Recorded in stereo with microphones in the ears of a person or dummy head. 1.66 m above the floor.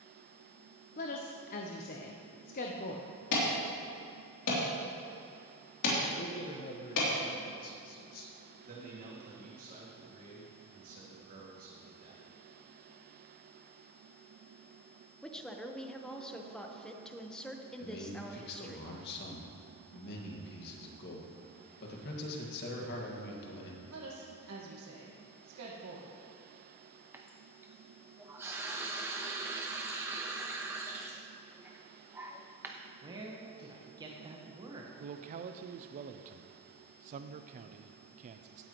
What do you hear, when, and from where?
1.0 s a woman speaking: 45° left (ahead or behind), 0.8 m
3.3 s an alarm: 70° left (ahead or behind), 3.5 m
6.2 s a man speaking: 50° left (ahead or behind), 1.3 m
8.7 s a man speaking: 35° right (ahead or behind), 2.5 m
15.2 s a woman speaking: 5° left (ahead or behind), 1.1 m
17.8 s a man speaking: 55° left (ahead or behind), 1.9 m
23.9 s a woman speaking: 65° right (ahead or behind), 1.8 m
27.1 s a running tap: 15° right (ahead or behind), 0.9 m
33.0 s a man speaking: 20° right (ahead or behind), 1.3 m
35.0 s a man speaking: 40° right (ahead or behind), 0.5 m